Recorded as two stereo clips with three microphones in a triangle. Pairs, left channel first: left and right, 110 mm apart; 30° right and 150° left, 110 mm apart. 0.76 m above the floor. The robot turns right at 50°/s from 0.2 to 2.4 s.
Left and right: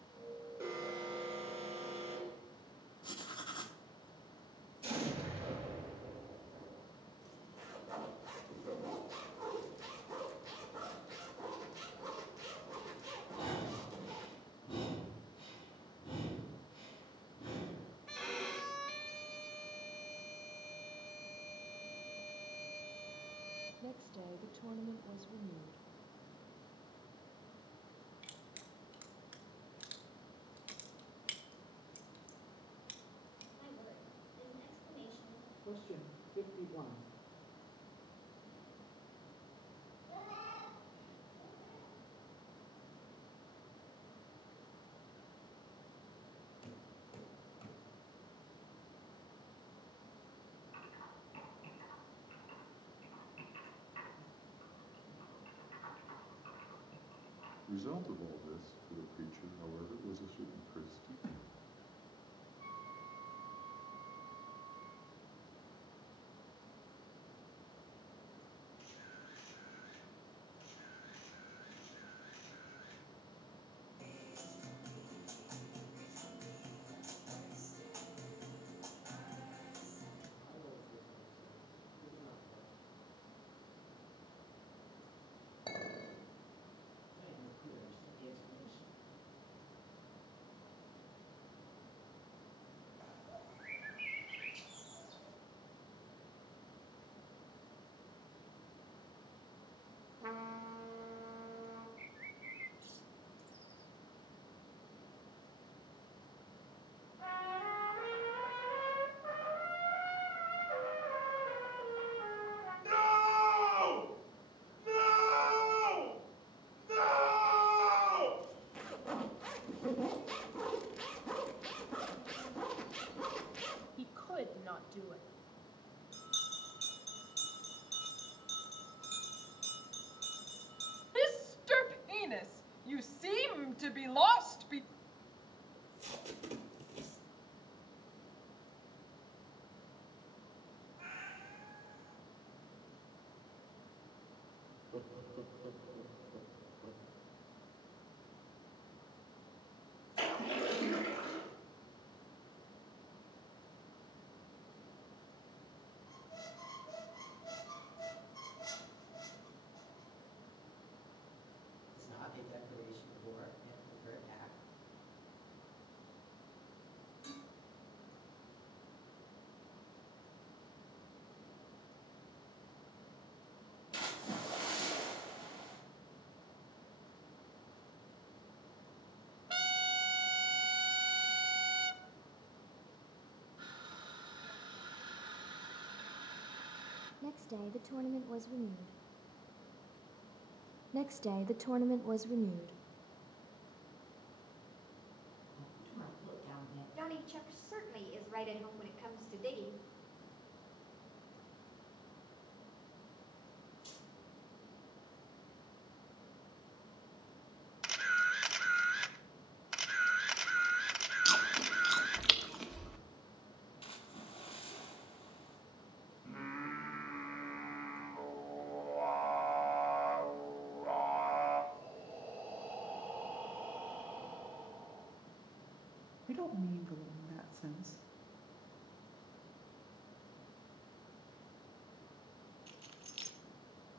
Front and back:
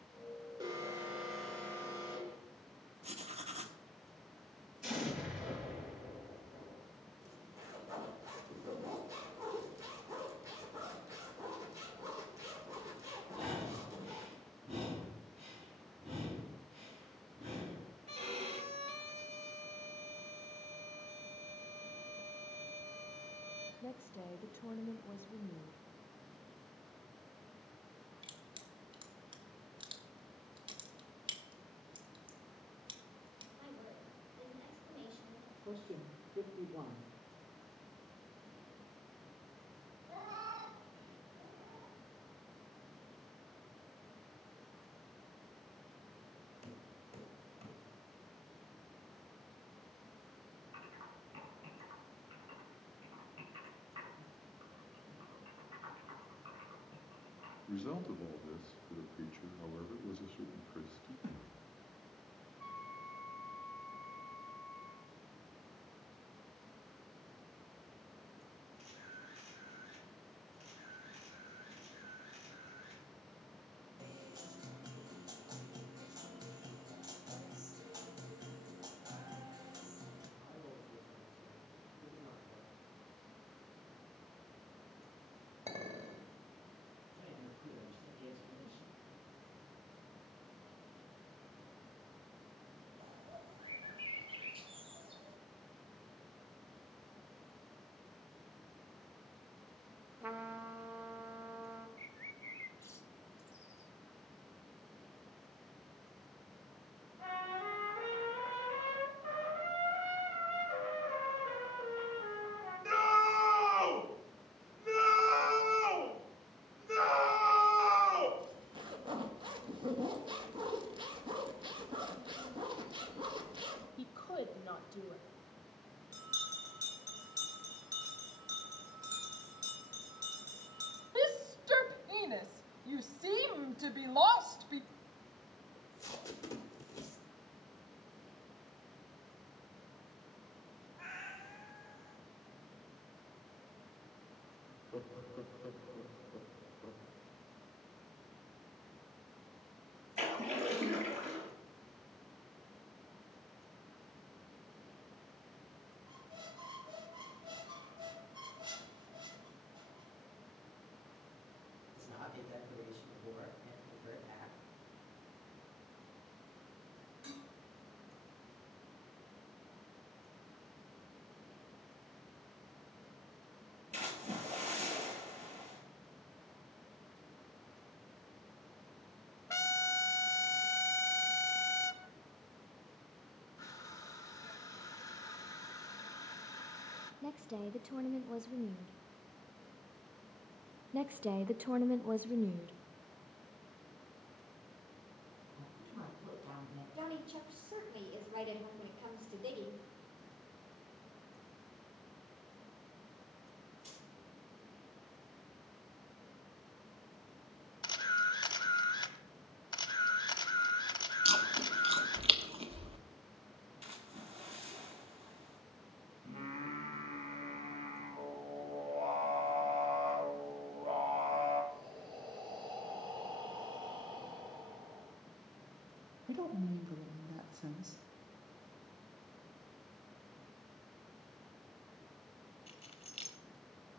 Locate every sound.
0.6 s an alarm: 160° right, 3 m; by 2.4 s 70° right, 3 m
3.0 s writing: 135° left, 1.0 m
4.8 s an explosion: 125° right, 5.5 m
7.2 s a zipper: 150° right, 3 m
13.3 s breathing: 135° left, 7 m
18.1 s a violin: 175° left, 1.5 m
23.8 s a woman speaking: 95° right, 0.7 m
28.2 s crushing: 165° right, 1.3 m
33.6 s a woman speaking: 115° left, 4 m
35.6 s a man speaking: 110° left, 1.6 m
40.1 s a cat meowing: 95° left, 1.4 m
46.6 s knocking: 130° left, 2.5 m
50.7 s typing on a keyboard: 115° left, 7.5 m
57.7 s a man speaking: 105° right, 1.2 m
61.2 s a thud: 145° left, 5 m
62.6 s a flute: 115° right, 4.5 m
68.8 s a camera shutter: 125° left, 5.5 m
74.0 s a guitar: 155° right, 1.8 m
80.4 s a man speaking: 115° left, 8 m
85.7 s a clink: 130° left, 2.0 m
87.2 s a man speaking: 115° left, 7.5 m
93.0 s a bird: 175° right, 1.0 m
100.2 s a trumpet: 140° right, 1.4 m
102.0 s a bird: 55° right, 0.7 m
107.2 s a trumpet: 150° left, 5.5 m
112.8 s a scream: 125° right, 3.5 m
118.4 s a zipper: 170° left, 1.4 m
124.0 s a woman speaking: 30° right, 1.0 m
126.1 s a bell: 95° left, 4.5 m
131.2 s a shout: 170° left, 0.6 m
135.8 s tape being pulled: 90° right, 2 m
141.0 s a cat meowing: 115° right, 2.5 m
144.7 s laughter: 110° right, 1.0 m
150.2 s a splash: 135° left, 6 m
156.1 s a squeak: 130° left, 1.0 m
161.9 s a man speaking: 125° left, 6 m
167.2 s dishes clattering: 115° left, 5.5 m
173.9 s a splash: 140° left, 4 m
179.5 s a trumpet: 85° right, 0.6 m
183.6 s crushing: 75° right, 0.8 m
187.2 s a woman speaking: 130° right, 0.5 m
190.9 s a woman speaking: 140° right, 0.6 m
195.6 s a woman speaking: 100° left, 6 m
196.9 s a woman speaking: 170° right, 3 m
203.8 s a dropped coin: 125° left, 8.5 m
207.8 s a camera shutter: 10° right, 0.7 m
211.2 s chewing: straight behind, 1.0 m
213.8 s a splash: 125° left, 2.5 m
216.2 s singing: 170° left, 2.5 m
221.7 s breathing: 165° right, 2 m
226.3 s a woman speaking: 160° right, 0.9 m
232.7 s keys jangling: 60° right, 1.3 m